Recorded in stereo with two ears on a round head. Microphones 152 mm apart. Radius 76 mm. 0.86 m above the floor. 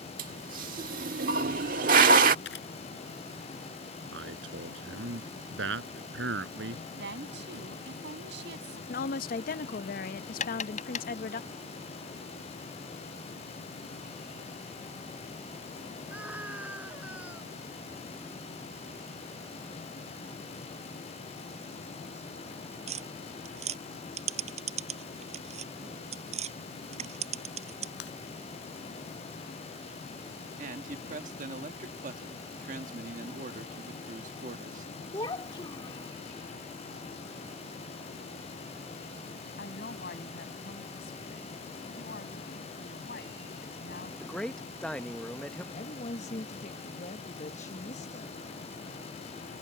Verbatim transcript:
I told him that, apparently. Then, too, an almost identical variant is found in Prince Edward. And he pressed an electric button, transmitting an order to the crew's quarters. The great dining room at home. Everyone seemed to think that she missed it.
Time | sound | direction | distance
0.2 | a toilet flushing | 50° right (ahead or behind) | ?
2.5 | a camera shutter | 75° left (ahead or behind) | ?
4.1 | a man speaking | 75° right (ahead or behind) | ?
6.9 | a woman speaking | 80° right | ?
8.9 | a woman speaking | 55° left (ahead or behind) | ?
10.4 | tapping | 45° left (ahead or behind) | ?
16.1 | a scream | 10° right (ahead or behind) | ?
22.9 | tapping | 40° right (ahead or behind) | ?
28.0 | breaking glass | 80° left | ?
30.6 | a man speaking | 45° right (ahead or behind) | ?
35.1 | a child speaking | 25° left (ahead or behind) | ?
39.6 | a woman speaking | 65° left (ahead or behind) | ?
44.2 | a man speaking | 5° left (ahead or behind) | ?
45.7 | a woman speaking | 45° left (ahead or behind) | ?